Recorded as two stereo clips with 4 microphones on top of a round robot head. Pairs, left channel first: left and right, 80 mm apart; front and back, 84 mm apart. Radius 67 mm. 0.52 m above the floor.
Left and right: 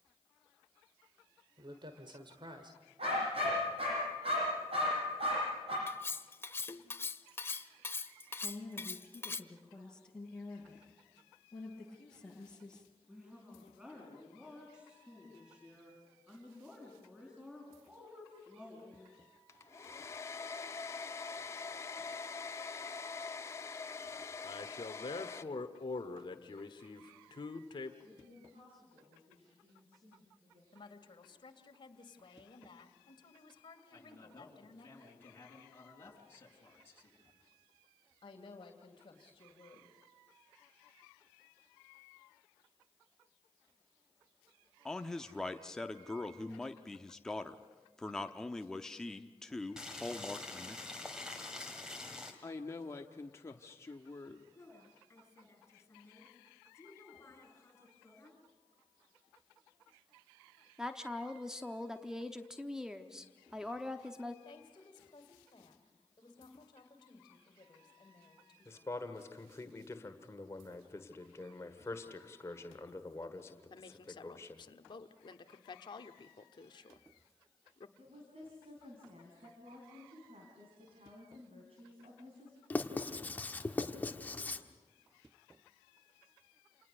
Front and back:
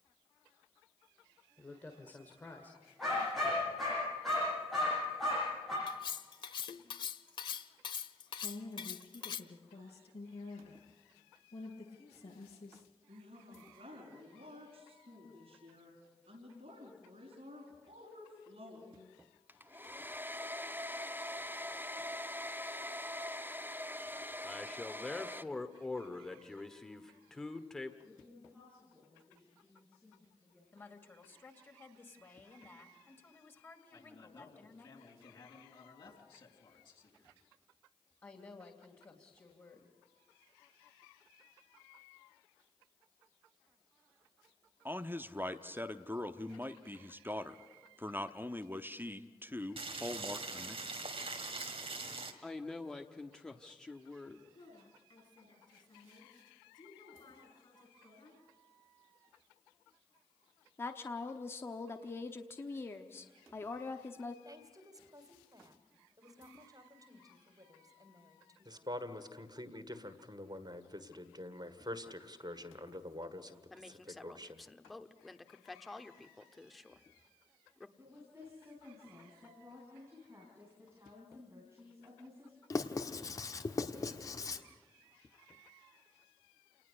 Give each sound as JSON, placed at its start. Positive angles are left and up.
{"t": 1.6, "sound": "a man speaking", "azimuth_deg": -75, "distance_m": 1.7}
{"t": 3.0, "sound": "a dog barking", "azimuth_deg": -90, "distance_m": 9.5}
{"t": 5.9, "sound": "cutlery clinking", "azimuth_deg": 25, "distance_m": 1.0}
{"t": 8.4, "sound": "a woman speaking", "azimuth_deg": 10, "distance_m": 8.5}
{"t": 13.1, "sound": "a woman speaking", "azimuth_deg": -175, "distance_m": 5.0}
{"t": 19.5, "sound": "a hair dryer", "azimuth_deg": 130, "distance_m": 0.8}
{"t": 24.4, "sound": "a man speaking", "azimuth_deg": 85, "distance_m": 1.4}
{"t": 28.0, "sound": "a woman speaking", "azimuth_deg": -85, "distance_m": 7.0}
{"t": 30.7, "sound": "a woman speaking", "azimuth_deg": 65, "distance_m": 2.5}
{"t": 33.9, "sound": "a man speaking", "azimuth_deg": 30, "distance_m": 5.0}
{"t": 38.2, "sound": "a woman speaking", "azimuth_deg": 60, "distance_m": 2.5}
{"t": 44.9, "sound": "a man speaking", "azimuth_deg": 170, "distance_m": 0.8}
{"t": 49.8, "sound": "boiling", "azimuth_deg": -175, "distance_m": 1.8}
{"t": 52.4, "sound": "a woman speaking", "azimuth_deg": 75, "distance_m": 1.1}
{"t": 54.5, "sound": "a woman speaking", "azimuth_deg": 30, "distance_m": 8.5}
{"t": 60.8, "sound": "a woman speaking", "azimuth_deg": -15, "distance_m": 1.0}
{"t": 64.5, "sound": "a woman speaking", "azimuth_deg": 145, "distance_m": 2.5}
{"t": 68.7, "sound": "a man speaking", "azimuth_deg": 150, "distance_m": 1.7}
{"t": 73.7, "sound": "a woman speaking", "azimuth_deg": 90, "distance_m": 1.1}
{"t": 78.0, "sound": "a woman speaking", "azimuth_deg": -110, "distance_m": 4.0}
{"t": 82.7, "sound": "writing", "azimuth_deg": 25, "distance_m": 1.6}